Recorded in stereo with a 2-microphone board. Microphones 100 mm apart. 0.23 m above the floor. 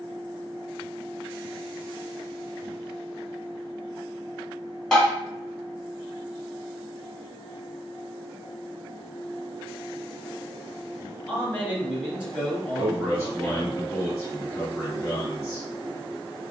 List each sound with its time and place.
4.9 s tapping: 10° left (ahead or behind), 1.2 m
11.3 s a man speaking: 15° left (ahead or behind), 1.1 m
12.8 s a man speaking: 30° left (ahead or behind), 1.9 m